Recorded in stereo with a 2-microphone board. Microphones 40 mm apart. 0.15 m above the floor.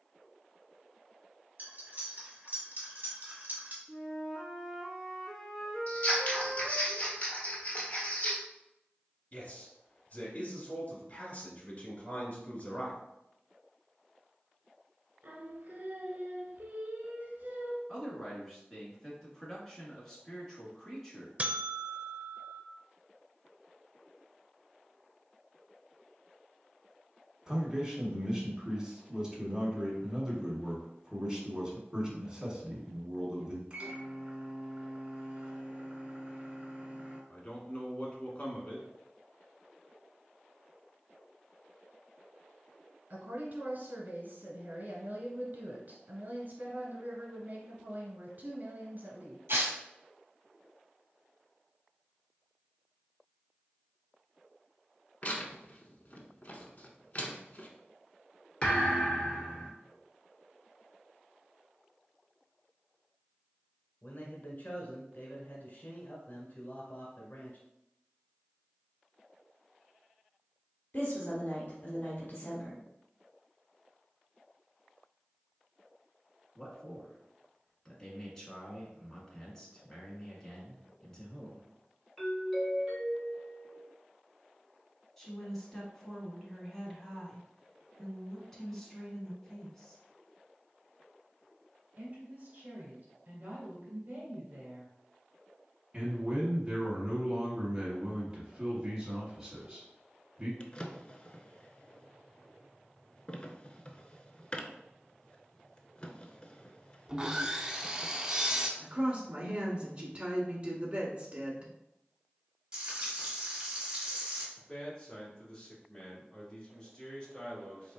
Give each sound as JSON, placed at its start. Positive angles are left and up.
{"t": 1.6, "sound": "cutlery clinking", "side_deg": -45, "distance_m": 1.6}
{"t": 3.9, "sound": "a flute", "side_deg": 5, "distance_m": 2.0}
{"t": 5.9, "sound": "scissors", "side_deg": 35, "distance_m": 1.6}
{"t": 9.3, "sound": "a man speaking", "side_deg": 35, "distance_m": 1.9}
{"t": 15.2, "sound": "singing", "side_deg": -55, "distance_m": 0.8}
{"t": 17.9, "sound": "a man speaking", "side_deg": 10, "distance_m": 1.9}
{"t": 21.4, "sound": "a buzzer", "side_deg": -35, "distance_m": 0.5}
{"t": 27.5, "sound": "a man speaking", "side_deg": -20, "distance_m": 1.2}
{"t": 33.7, "sound": "a microwave", "side_deg": -25, "distance_m": 1.2}
{"t": 37.3, "sound": "a man speaking", "side_deg": 35, "distance_m": 1.3}
{"t": 43.1, "sound": "a woman speaking", "side_deg": -45, "distance_m": 1.5}
{"t": 49.5, "sound": "tearing paper", "side_deg": -70, "distance_m": 1.3}
{"t": 55.2, "sound": "tearing paper", "side_deg": 45, "distance_m": 0.7}
{"t": 58.6, "sound": "a thud", "side_deg": 25, "distance_m": 1.3}
{"t": 64.0, "sound": "a man speaking", "side_deg": 45, "distance_m": 1.4}
{"t": 70.9, "sound": "a woman speaking", "side_deg": 35, "distance_m": 1.6}
{"t": 76.5, "sound": "a man speaking", "side_deg": 10, "distance_m": 1.6}
{"t": 82.2, "sound": "a doorbell", "side_deg": 0, "distance_m": 1.9}
{"t": 85.2, "sound": "a woman speaking", "side_deg": 10, "distance_m": 1.5}
{"t": 92.0, "sound": "a woman speaking", "side_deg": -40, "distance_m": 1.6}
{"t": 95.9, "sound": "a man speaking", "side_deg": -15, "distance_m": 1.3}
{"t": 100.6, "sound": "a drawer", "side_deg": 30, "distance_m": 0.5}
{"t": 107.1, "sound": "sawing", "side_deg": -20, "distance_m": 0.6}
{"t": 108.8, "sound": "a woman speaking", "side_deg": -30, "distance_m": 1.4}
{"t": 112.7, "sound": "frying", "side_deg": -20, "distance_m": 1.4}
{"t": 114.6, "sound": "a man speaking", "side_deg": 15, "distance_m": 2.0}